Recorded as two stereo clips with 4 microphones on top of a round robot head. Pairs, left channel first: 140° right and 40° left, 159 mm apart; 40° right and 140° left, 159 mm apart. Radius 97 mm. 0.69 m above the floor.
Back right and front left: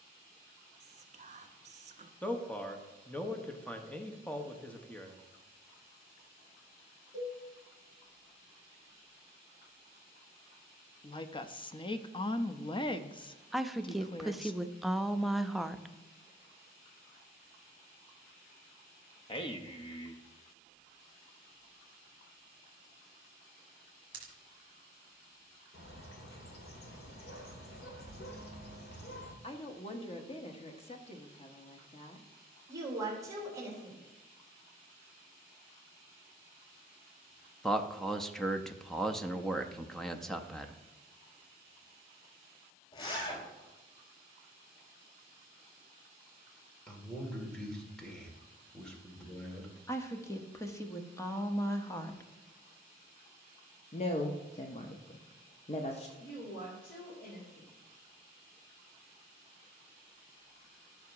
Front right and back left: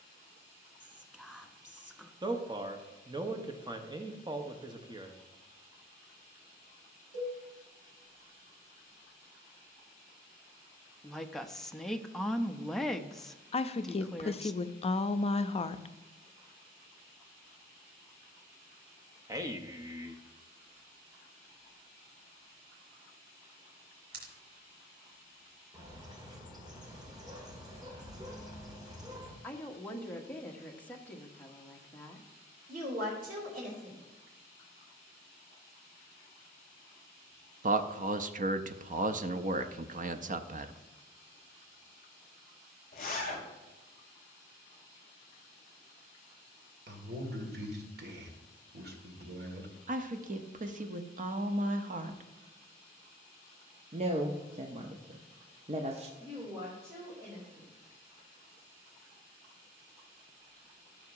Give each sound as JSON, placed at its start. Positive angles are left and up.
{"t": 0.8, "sound": "whispering", "azimuth_deg": 55, "distance_m": 1.5}
{"t": 2.2, "sound": "a man speaking", "azimuth_deg": 150, "distance_m": 1.0}
{"t": 7.1, "sound": "a cowbell", "azimuth_deg": 95, "distance_m": 4.0}
{"t": 11.0, "sound": "a woman speaking", "azimuth_deg": -130, "distance_m": 0.7}
{"t": 13.5, "sound": "a woman speaking", "azimuth_deg": -45, "distance_m": 0.6}
{"t": 19.3, "sound": "a man speaking", "azimuth_deg": -170, "distance_m": 1.1}
{"t": 24.1, "sound": "a pop", "azimuth_deg": 105, "distance_m": 3.0}
{"t": 25.7, "sound": "a bird", "azimuth_deg": -155, "distance_m": 1.7}
{"t": 29.4, "sound": "a woman speaking", "azimuth_deg": -120, "distance_m": 1.3}
{"t": 32.7, "sound": "a woman speaking", "azimuth_deg": 110, "distance_m": 3.5}
{"t": 37.6, "sound": "a man speaking", "azimuth_deg": 135, "distance_m": 0.7}
{"t": 42.9, "sound": "a zipper", "azimuth_deg": -80, "distance_m": 4.5}
{"t": 46.9, "sound": "a man speaking", "azimuth_deg": 135, "distance_m": 2.0}
{"t": 49.9, "sound": "a woman speaking", "azimuth_deg": 155, "distance_m": 1.0}
{"t": 53.9, "sound": "a woman speaking", "azimuth_deg": 180, "distance_m": 0.9}
{"t": 56.2, "sound": "a woman speaking", "azimuth_deg": -150, "distance_m": 2.5}